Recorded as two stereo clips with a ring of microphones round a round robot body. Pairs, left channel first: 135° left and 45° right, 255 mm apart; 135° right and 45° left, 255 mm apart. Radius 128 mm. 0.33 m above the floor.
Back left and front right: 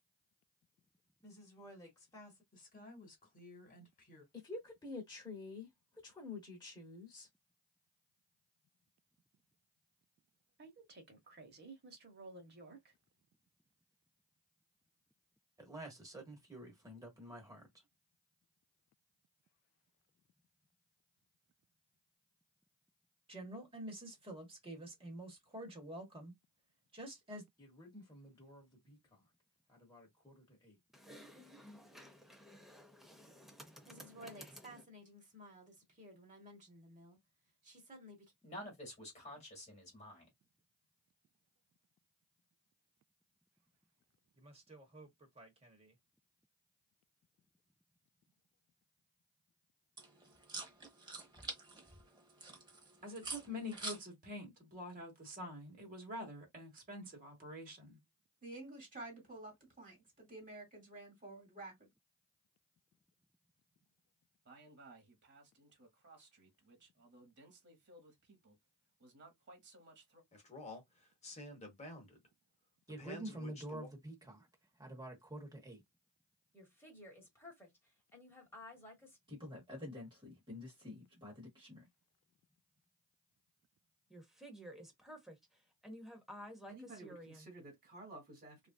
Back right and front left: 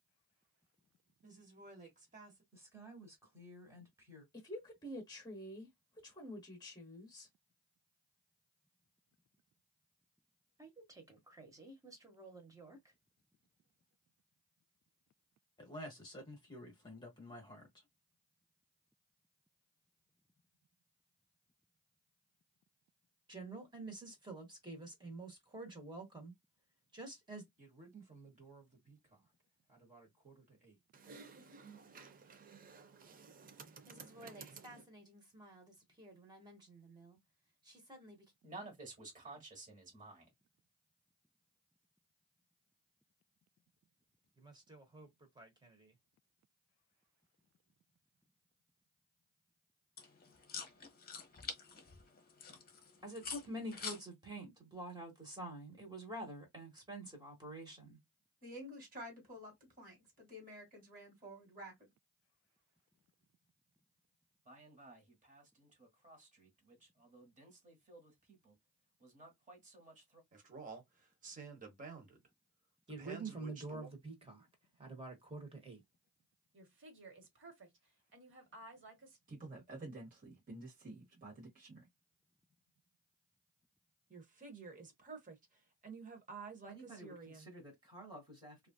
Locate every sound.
1.2 s a woman speaking: 70° left, 1.4 m
2.5 s a woman speaking: 115° left, 1.6 m
4.3 s a woman speaking: straight behind, 1.0 m
10.6 s a woman speaking: 25° right, 1.2 m
15.6 s a man speaking: 95° right, 1.2 m
23.3 s a woman speaking: 5° right, 1.2 m
27.6 s a man speaking: 75° left, 1.1 m
30.9 s typing on a keyboard: 45° left, 0.5 m
33.9 s a woman speaking: 15° right, 1.4 m
38.4 s a man speaking: 85° left, 1.6 m
44.4 s a man speaking: 10° right, 1.0 m
50.0 s chewing: 105° right, 0.9 m
53.0 s a woman speaking: 20° right, 1.5 m
58.4 s a woman speaking: straight ahead, 1.9 m
64.5 s a man speaking: 10° right, 1.6 m
70.3 s a man speaking: 85° left, 1.1 m
72.9 s a man speaking: 10° left, 1.1 m
76.5 s a woman speaking: 60° left, 1.6 m
79.3 s a man speaking: 15° left, 1.3 m
84.1 s a woman speaking: 40° left, 0.9 m
86.7 s a man speaking: 20° right, 1.9 m